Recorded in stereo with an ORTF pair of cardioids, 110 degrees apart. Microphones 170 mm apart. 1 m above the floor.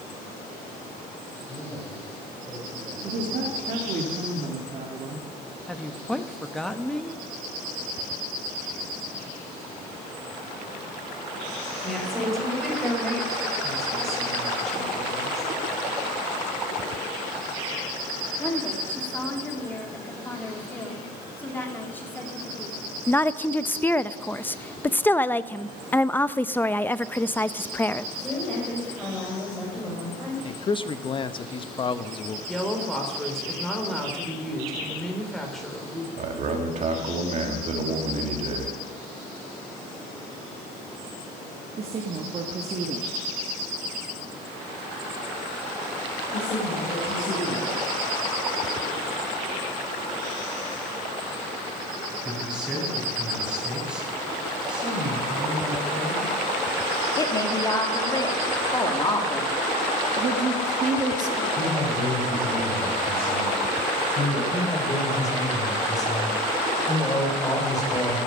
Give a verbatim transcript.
It is not terribly home, my Have you quite forgotten me? Can't say it's a moving memory. One day she saw in her mirror that her father was ill, so that night she said to the priest, "Not a kindred spirit, of course, but still I like him, and I'm awfully sorry I ever criticized his prayers." A cursory glance at these problems will... Yellow phosphorus is not allowed to be used in the manufacture of blue. I'd rather tackle a man than a woman any day. The signal for proceeding. The signal for proceeding. It is said that the mistakes, it may be off the bridge, or an offer. Would you kindly explain?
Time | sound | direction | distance
1.5 | a man speaking | 10° right | 6 m
3.0 | a woman speaking | 50° right | 2 m
5.7 | a woman speaking | 5° left | 1.0 m
11.7 | a woman speaking | straight ahead | 5.5 m
18.4 | a woman speaking | 10° left | 3 m
23.1 | a woman speaking | 10° left | 0.5 m
28.1 | a woman speaking | straight ahead | 5.5 m
30.4 | a man speaking | 30° left | 0.8 m
32.5 | a woman speaking | straight ahead | 3.5 m
36.2 | a man speaking | 50° right | 2.5 m
41.8 | a woman speaking | 40° right | 1.6 m
46.3 | a woman speaking | 55° left | 5.5 m
52.2 | a man speaking | 5° right | 6.5 m
57.2 | a woman speaking | 25° left | 2.5 m
60.2 | a woman speaking | 50° right | 1.6 m
61.6 | a man speaking | 35° left | 5 m
64.5 | a man speaking | 20° left | 5 m